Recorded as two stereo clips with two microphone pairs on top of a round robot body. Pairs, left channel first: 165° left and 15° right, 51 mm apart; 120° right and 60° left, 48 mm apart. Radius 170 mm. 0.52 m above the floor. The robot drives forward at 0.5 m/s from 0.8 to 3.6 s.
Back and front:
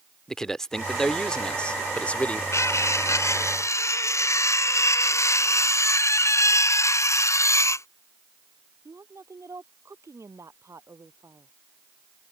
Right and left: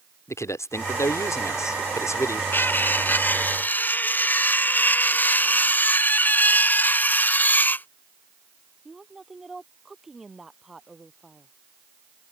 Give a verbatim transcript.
The cadets think that they're using us, but it's really... You have nothing at all cooking in that pot over the fire.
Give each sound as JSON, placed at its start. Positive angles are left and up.
{"t": 0.3, "sound": "a man speaking", "azimuth_deg": -110}
{"t": 2.5, "sound": "cutlery clinking", "azimuth_deg": -170}
{"t": 8.8, "sound": "a woman speaking", "azimuth_deg": -25}